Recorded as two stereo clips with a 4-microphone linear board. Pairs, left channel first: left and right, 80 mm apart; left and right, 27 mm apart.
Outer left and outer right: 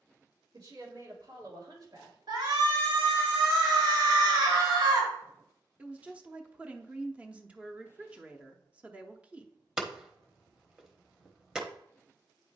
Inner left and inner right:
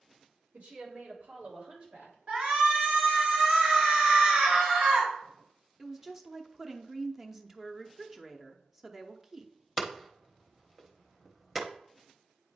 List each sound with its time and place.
0.5 s a woman speaking: 60° right (ahead or behind), 2 m; by 2.2 s 45° right (ahead or behind), 3.5 m
2.3 s a shout: 65° right (ahead or behind), 2.5 m
5.8 s a woman speaking: 15° right (ahead or behind), 0.8 m
9.8 s hammering: 5° right (ahead or behind), 0.9 m